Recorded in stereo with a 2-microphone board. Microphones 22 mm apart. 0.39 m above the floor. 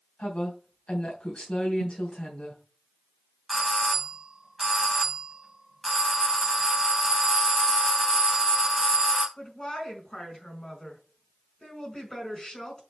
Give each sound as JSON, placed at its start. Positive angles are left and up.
{"t": 0.2, "sound": "a woman speaking", "side_deg": 50, "distance_m": 2.5}
{"t": 3.5, "sound": "a doorbell", "side_deg": -5, "distance_m": 3.5}
{"t": 9.4, "sound": "a woman speaking", "side_deg": 35, "distance_m": 4.5}